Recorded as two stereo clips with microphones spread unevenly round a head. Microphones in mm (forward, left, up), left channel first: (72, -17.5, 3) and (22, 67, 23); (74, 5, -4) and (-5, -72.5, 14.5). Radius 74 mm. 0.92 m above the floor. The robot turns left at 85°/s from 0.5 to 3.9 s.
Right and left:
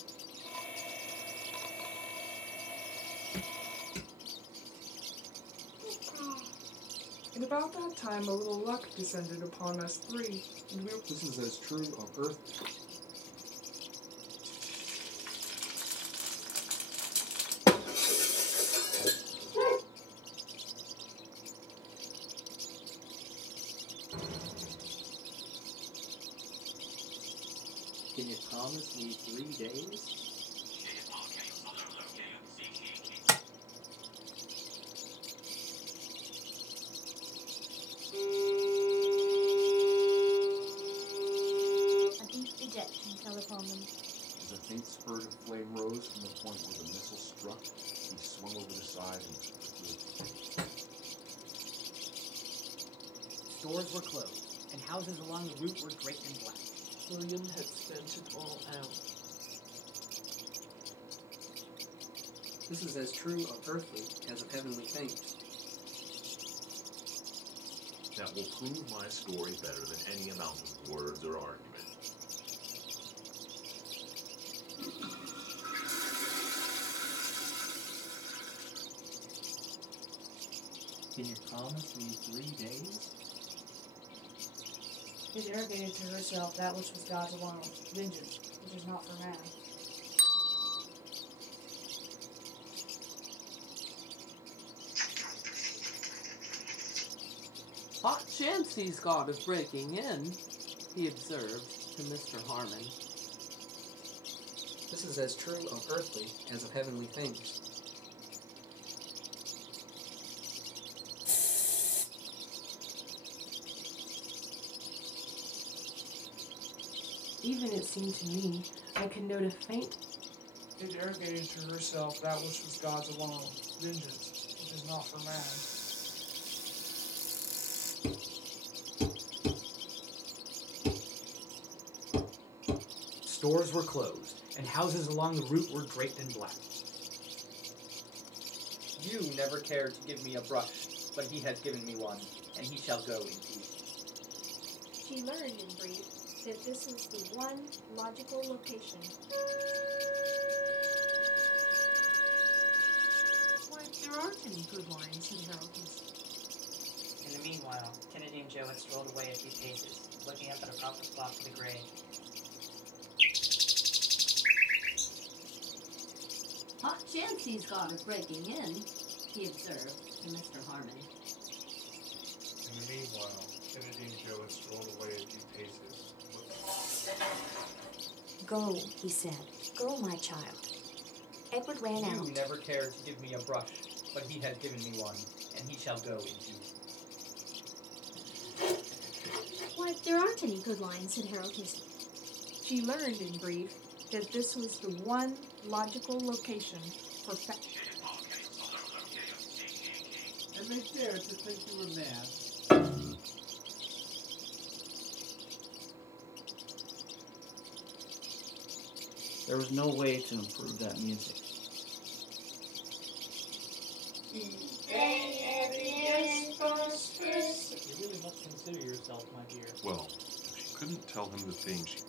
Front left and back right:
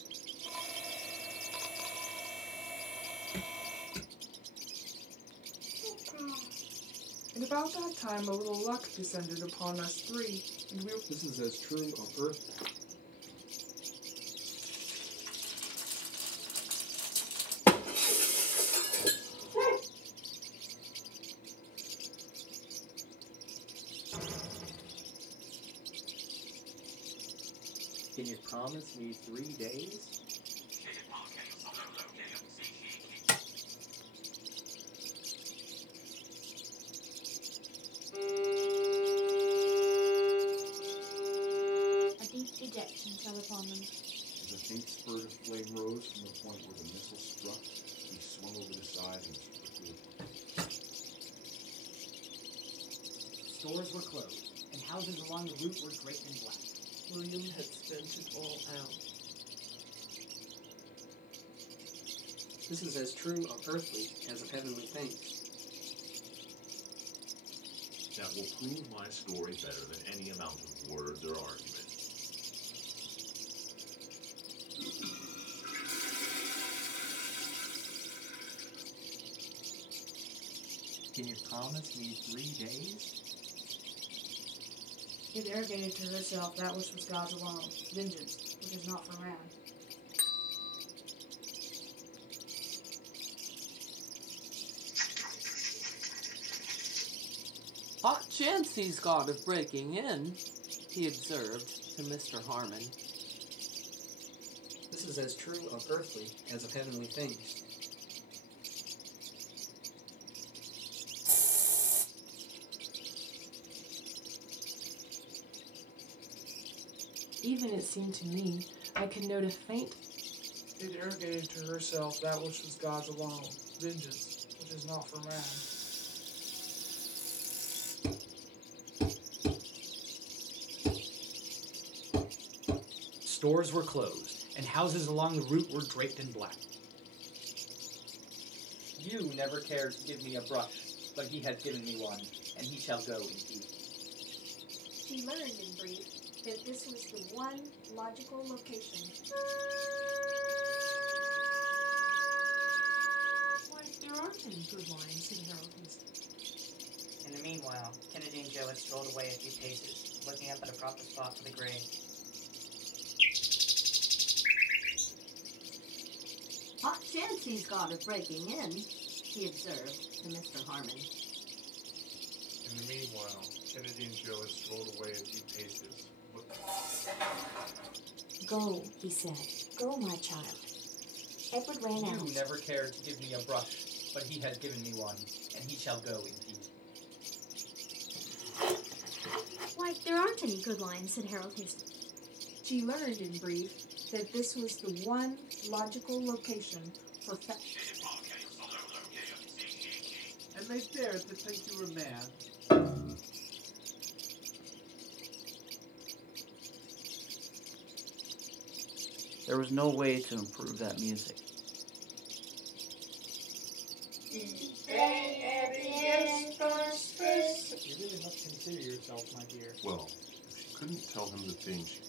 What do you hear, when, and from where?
3.3 s dripping: straight behind, 1.7 m; by 4.1 s 130° left, 1.7 m
5.8 s a child speaking: 85° left, 1.0 m
7.3 s a woman speaking: 15° right, 1.0 m
11.1 s a man speaking: 80° left, 0.6 m
12.5 s footsteps: 175° left, 0.9 m
14.4 s frying: 30° left, 1.2 m
17.7 s breaking glass: 30° right, 0.9 m
24.1 s an explosion: 130° left, 1.6 m
28.2 s a man speaking: 105° left, 1.7 m
30.7 s whispering: 110° left, 2 m
33.3 s tapping: 55° left, 0.5 m
38.1 s a violin: 105° left, 1.4 m
42.2 s a woman speaking: 35° left, 1.1 m
44.4 s a man speaking: 60° left, 1.0 m
50.2 s a drawer: 165° left, 1.1 m
53.5 s a man speaking: 40° left, 0.6 m
57.1 s a woman speaking: 70° left, 0.8 m
62.7 s a man speaking: 165° right, 0.9 m
68.2 s a man speaking: 60° left, 0.8 m
74.7 s a toilet flushing: 80° left, 0.6 m
81.2 s a man speaking: 85° right, 1.0 m
85.3 s a woman speaking: 150° left, 1.4 m
90.2 s a bell: 115° left, 0.5 m
94.8 s scissors: 150° left, 0.8 m
98.0 s a woman speaking: 90° right, 0.6 m
104.9 s a man speaking: 70° left, 0.9 m
111.2 s a hiss: 90° right, 1.0 m
117.4 s a woman speaking: 100° right, 0.7 m
119.0 s a cupboard door: 115° left, 1.9 m
120.8 s a woman speaking: 125° left, 1.8 m
125.3 s a cupboard door: 55° left, 0.9 m
128.0 s a thud: 110° left, 2 m
133.3 s a man speaking: 110° right, 0.7 m
139.0 s a man speaking: 45° left, 0.9 m
145.0 s a woman speaking: 130° left, 1.2 m
149.3 s a flute: 105° left, 0.5 m
153.7 s a woman speaking: 10° left, 1.1 m
157.2 s a man speaking: 145° left, 1.6 m
163.2 s a bird: 30° left, 1.1 m
166.8 s a woman speaking: 115° left, 2 m
172.6 s a man speaking: 150° left, 1.7 m
176.5 s dishes clattering: 130° left, 1.4 m
178.4 s a woman speaking: 25° left, 1.0 m
181.9 s a man speaking: 165° left, 1.1 m
188.2 s a drawer: 70° right, 1.0 m
189.8 s a woman speaking: 30° right, 0.6 m
192.6 s a woman speaking: 40° left, 0.7 m
197.6 s whispering: 145° left, 1.9 m
200.5 s a man speaking: 125° left, 1.3 m
202.7 s a piano: 20° left, 0.5 m
209.5 s a man speaking: 60° right, 0.6 m
214.3 s singing: 125° left, 1.7 m
217.8 s a man speaking: 155° left, 1.1 m
219.8 s a man speaking: 10° left, 0.6 m